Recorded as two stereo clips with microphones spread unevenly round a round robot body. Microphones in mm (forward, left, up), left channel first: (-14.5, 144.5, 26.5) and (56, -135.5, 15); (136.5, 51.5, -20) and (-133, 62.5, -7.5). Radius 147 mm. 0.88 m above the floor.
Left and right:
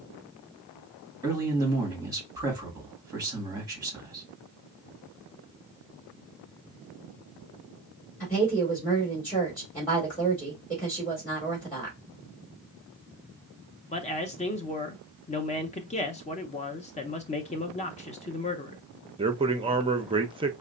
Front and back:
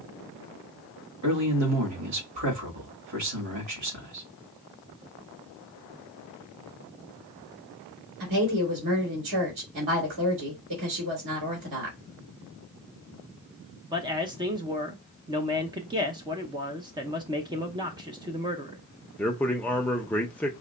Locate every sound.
1.2 s a man speaking: 155° right, 2 m
8.2 s a woman speaking: 170° right, 2.5 m
13.9 s a man speaking: 125° left, 0.7 m
19.2 s a man speaking: 70° right, 0.6 m